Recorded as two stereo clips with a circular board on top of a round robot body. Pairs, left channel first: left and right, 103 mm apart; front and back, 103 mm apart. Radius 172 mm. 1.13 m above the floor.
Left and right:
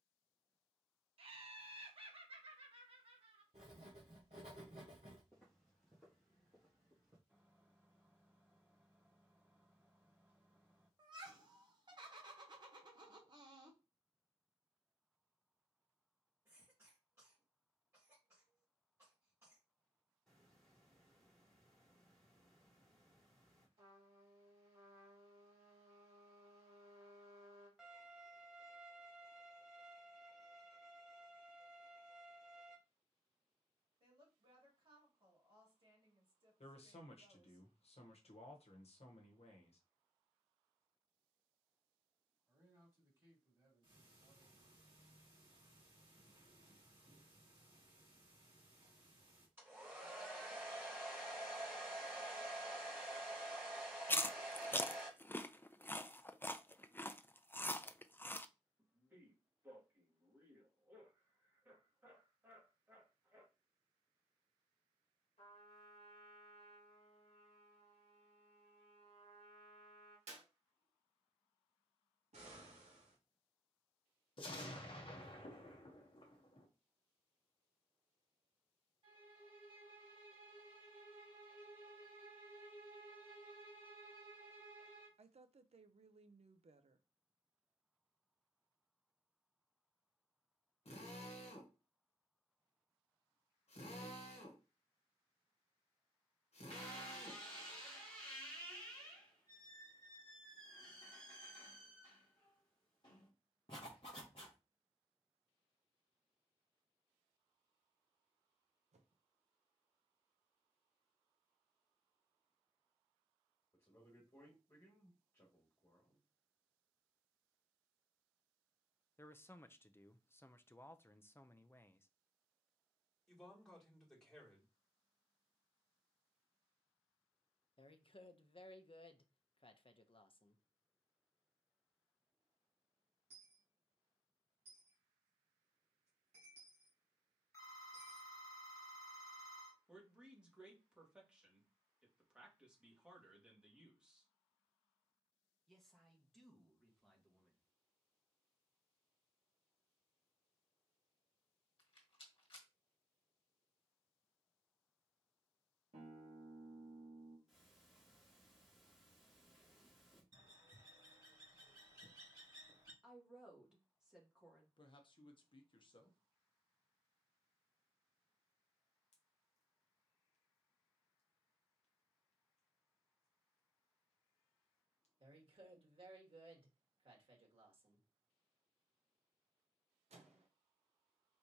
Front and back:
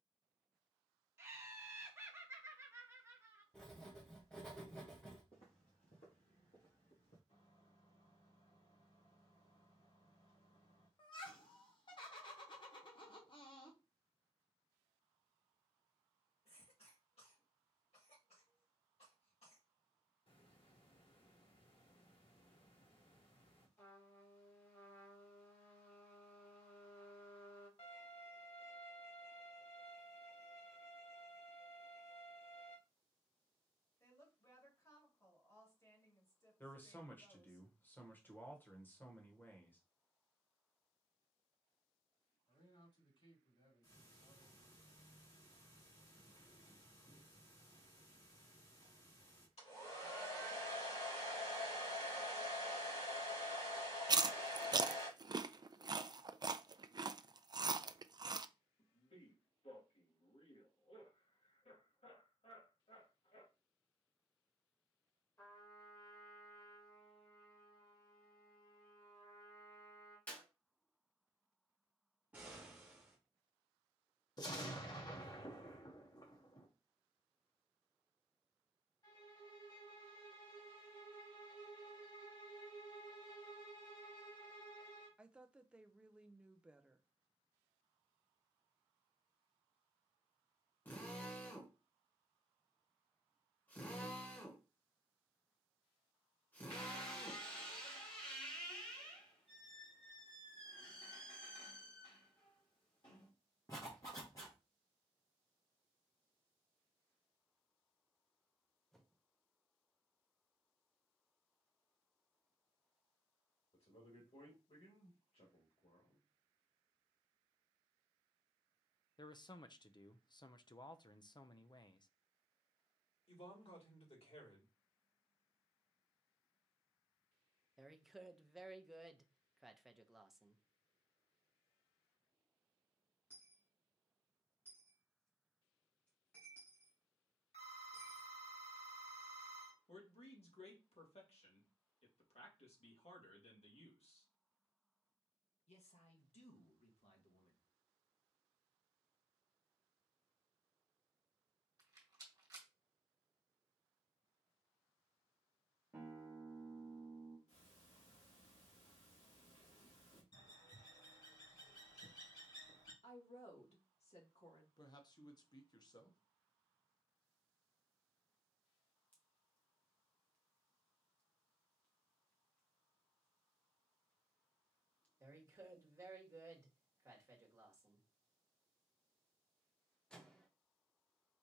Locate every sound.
1.2 s laughter: 115° right, 1.4 m
3.5 s writing: 75° right, 0.9 m
5.3 s footsteps: 20° left, 1.2 m; by 7.2 s 10° right, 2.5 m
7.3 s a microwave: 20° right, 3 m
11.0 s laughter: 40° right, 0.9 m
16.4 s a cough: 25° right, 1.9 m
20.3 s a hiss: 5° left, 2.5 m
23.8 s a trumpet: 60° right, 2.5 m
27.8 s a violin: 5° right, 1.4 m
34.0 s a woman speaking: 60° right, 2.5 m
36.6 s a man speaking: 70° left, 1.0 m
42.5 s a man speaking: 30° right, 3 m
43.8 s ticking: 50° right, 2.5 m
49.6 s a hair dryer: 20° right, 3 m
54.1 s chewing: 155° left, 0.5 m
58.8 s a man speaking: 20° right, 1.9 m
65.4 s a trumpet: 65° left, 1.2 m
70.3 s a clap: 75° right, 2 m
72.3 s an explosion: 105° right, 0.9 m
74.4 s an explosion: 50° left, 0.8 m
79.0 s a violin: 50° right, 2 m
85.2 s a woman speaking: 100° right, 0.6 m
90.8 s a drill: 70° left, 1.1 m
96.7 s a squeak: 40° left, 1.1 m
103.7 s a zipper: 55° left, 0.5 m
108.9 s a whoosh: 85° right, 0.6 m
113.7 s a man speaking: 25° left, 1.8 m
119.2 s a man speaking: 30° left, 0.5 m
123.3 s a man speaking: 5° left, 2.5 m
127.8 s a woman speaking: 90° left, 0.8 m
133.3 s a dropped coin: 75° right, 0.9 m
137.5 s a phone ringing: 25° left, 1.5 m
139.9 s a man speaking: 10° right, 1.7 m
145.7 s a man speaking: straight ahead, 1.2 m
151.8 s a rattle: 125° left, 1.4 m
155.9 s a guitar: 110° right, 0.8 m
157.5 s ticking: 5° right, 2 m
160.3 s a bird: 40° right, 3.5 m
163.0 s a woman speaking: 5° right, 1.8 m
164.8 s a man speaking: 50° left, 0.8 m
169.1 s a pop: 75° left, 0.5 m
175.2 s a woman speaking: 120° right, 1.7 m
180.1 s a microwave: 80° right, 0.9 m